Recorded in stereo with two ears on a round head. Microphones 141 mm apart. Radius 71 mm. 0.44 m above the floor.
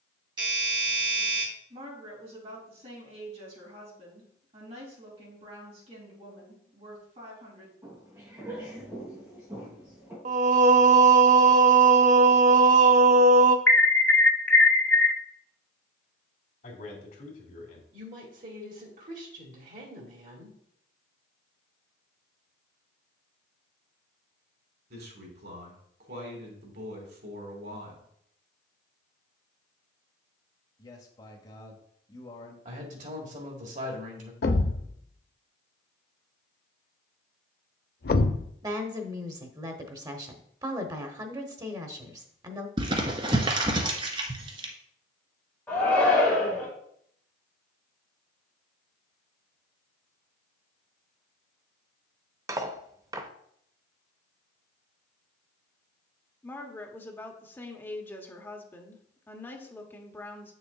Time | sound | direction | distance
0.4 | a doorbell | 30° right (ahead or behind) | 3.5 m
1.7 | a woman speaking | 40° right (ahead or behind) | 3.5 m
7.8 | footsteps | 20° right (ahead or behind) | 3.5 m
10.2 | singing | 45° right (ahead or behind) | 0.6 m
13.7 | an alarm | 15° left (ahead or behind) | 0.7 m
16.6 | a man speaking | 50° left (ahead or behind) | 2.5 m
17.9 | a woman speaking | 55° right (ahead or behind) | 2.0 m
24.9 | a man speaking | 70° right (ahead or behind) | 3 m
30.8 | a man speaking | 25° left (ahead or behind) | 1.8 m
32.6 | a man speaking | 45° right (ahead or behind) | 1.9 m
34.4 | a thud | 65° left (ahead or behind) | 0.6 m
38.6 | a woman speaking | 25° right (ahead or behind) | 1.0 m
42.8 | crumpling | 30° right (ahead or behind) | 1.1 m
45.7 | a shout | 10° left (ahead or behind) | 2.5 m
52.5 | cutlery clinking | 20° right (ahead or behind) | 0.6 m
56.4 | a woman speaking | 15° left (ahead or behind) | 1.0 m